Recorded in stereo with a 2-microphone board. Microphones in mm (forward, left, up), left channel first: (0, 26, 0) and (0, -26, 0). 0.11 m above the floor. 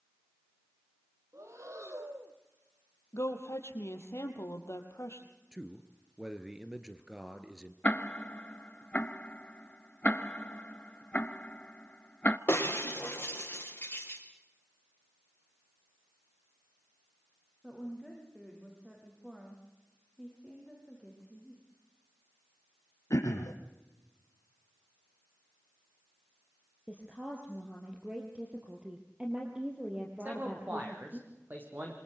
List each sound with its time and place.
1.3 s breathing: 65° right (ahead or behind), 2.5 m
3.1 s a woman speaking: 55° left (ahead or behind), 3.5 m
5.5 s a man speaking: 10° right (ahead or behind), 2 m
7.8 s ticking: 30° left (ahead or behind), 0.7 m
12.5 s breaking glass: 40° left (ahead or behind), 6.5 m
17.6 s a woman speaking: 10° right (ahead or behind), 7.5 m
23.1 s throat clearing: 75° left (ahead or behind), 3 m
26.9 s a woman speaking: 25° right (ahead or behind), 3.5 m
30.2 s a man speaking: 35° right (ahead or behind), 6.5 m